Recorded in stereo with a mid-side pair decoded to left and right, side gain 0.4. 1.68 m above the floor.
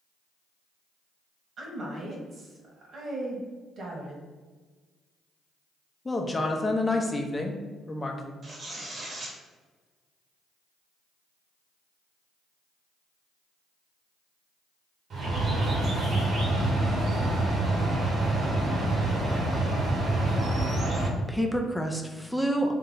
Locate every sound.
1.6 s a woman speaking: 55° right, 1.8 m
6.0 s a woman speaking: 20° left, 0.8 m
8.4 s tearing paper: 50° right, 1.4 m
15.1 s a bird: 60° right, 1.6 m
21.2 s a woman speaking: straight ahead, 0.6 m